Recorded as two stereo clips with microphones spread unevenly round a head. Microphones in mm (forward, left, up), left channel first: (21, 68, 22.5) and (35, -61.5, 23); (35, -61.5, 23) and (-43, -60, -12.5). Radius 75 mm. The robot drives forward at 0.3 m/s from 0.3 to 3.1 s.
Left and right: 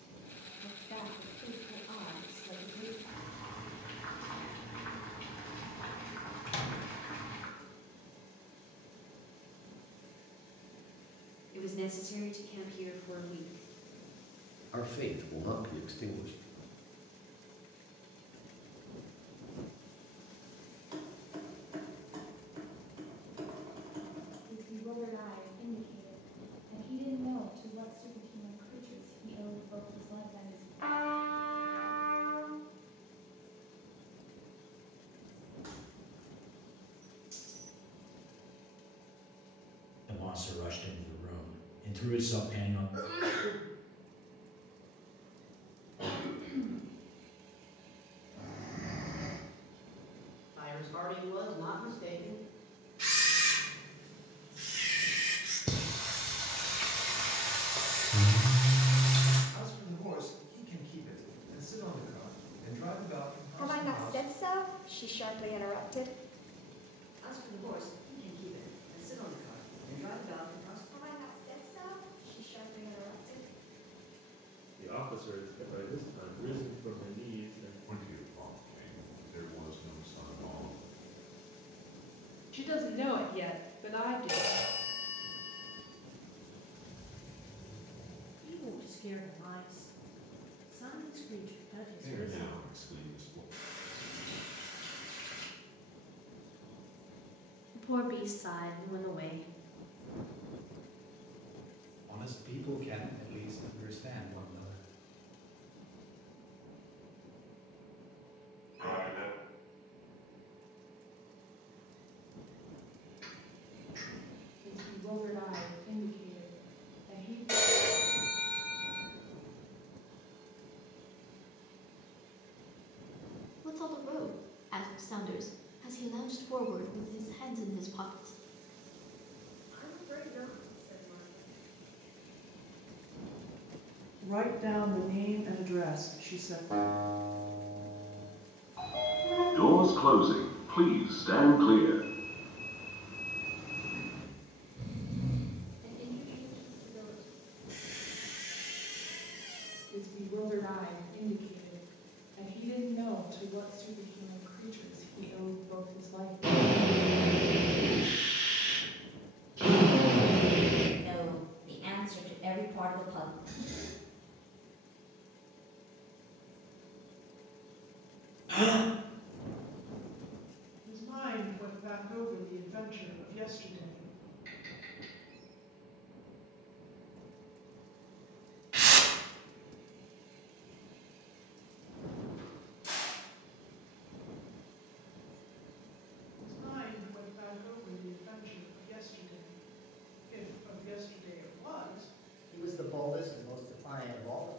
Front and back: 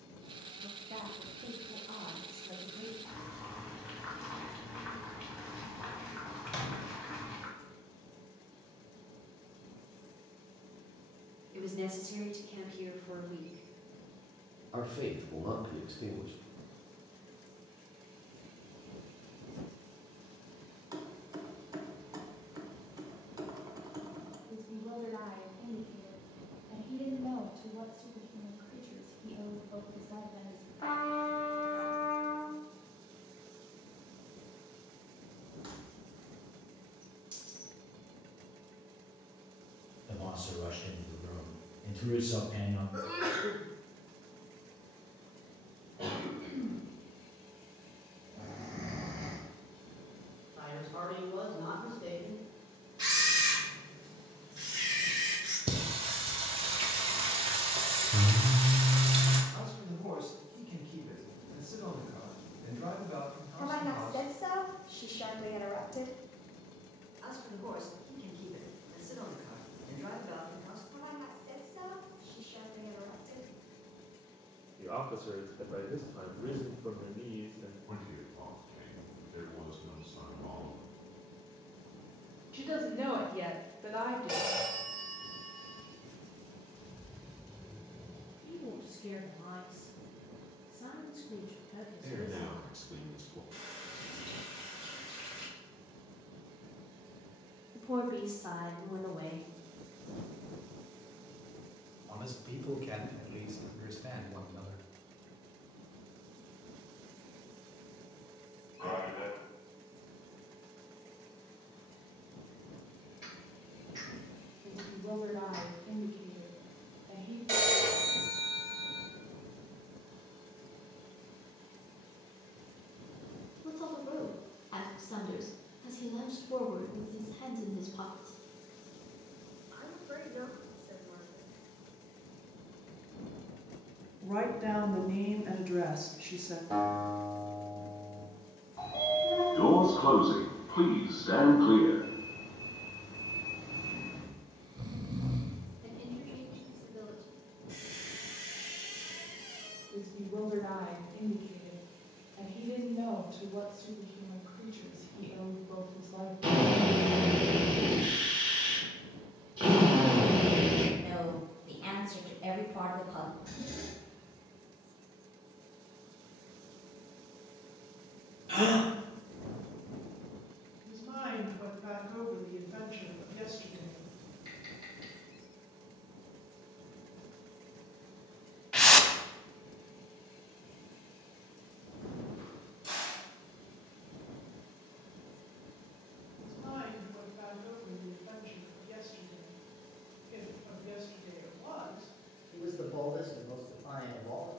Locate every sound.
0.6 s a woman speaking: 135° left, 0.6 m; by 3.0 s 160° left, 1.2 m
3.0 s boiling: 45° left, 1.0 m
6.5 s a microwave: 60° left, 0.6 m
11.5 s a woman speaking: 145° left, 0.9 m
14.7 s a man speaking: 120° left, 0.7 m
20.9 s keys jangling: 130° right, 0.6 m
24.5 s a woman speaking: 150° right, 2.5 m
30.8 s a trumpet: 55° left, 0.9 m
35.6 s keys jangling: 155° right, 0.8 m
40.1 s a man speaking: 85° left, 1.4 m
42.9 s a sneeze: 115° right, 1.5 m
46.0 s a cough: 175° right, 1.8 m
50.5 s a man speaking: 85° left, 1.6 m
53.0 s a camera shutter: 140° right, 2 m
55.7 s singing: straight behind, 0.5 m
59.5 s a man speaking: 125° left, 1.6 m
63.6 s a woman speaking: 45° left, 0.6 m
67.2 s a man speaking: 145° right, 2.0 m
70.9 s a woman speaking: straight behind, 1.6 m
74.8 s a man speaking: 125° right, 2 m
77.9 s a man speaking: 135° left, 1.4 m
82.5 s a woman speaking: 85° left, 0.7 m
84.3 s a phone ringing: 75° left, 0.7 m
86.7 s a splash: 50° left, 1.0 m
88.4 s a woman speaking: 50° left, 1.0 m
92.0 s a man speaking: 125° right, 2 m
93.5 s a running tap: 130° left, 1.0 m
97.8 s a woman speaking: 100° left, 0.6 m
102.1 s a man speaking: 135° right, 1.3 m
108.8 s a man speaking: 115° left, 1.8 m
113.2 s footsteps: 165° left, 1.6 m; by 115.6 s 125° right, 4 m
114.6 s a woman speaking: straight behind, 1.1 m
117.5 s a phone ringing: 175° left, 1.8 m
123.6 s a woman speaking: 35° left, 0.9 m
129.7 s a woman speaking: 140° right, 1.1 m
134.2 s a woman speaking: 110° right, 1.7 m
136.7 s a guitar: 165° right, 2 m
138.8 s a sliding door: 25° left, 0.8 m
144.2 s snoring: 140° right, 0.6 m
145.8 s a woman speaking: 120° right, 2 m
147.7 s a squeak: 95° left, 1.5 m
149.9 s a woman speaking: 115° left, 1.2 m
156.4 s a drill: 155° right, 1.4 m
161.0 s a woman speaking: 130° right, 1.6 m
163.3 s a zipper: 145° right, 2.5 m
168.5 s a gasp: 150° left, 0.8 m
170.9 s a woman speaking: 130° right, 2.0 m
174.4 s tapping: 160° right, 2.5 m
178.7 s a whoosh: 80° right, 0.5 m
182.4 s a crack: 125° left, 1.7 m
186.4 s a woman speaking: 130° left, 1.5 m
192.5 s a man speaking: 55° left, 1.3 m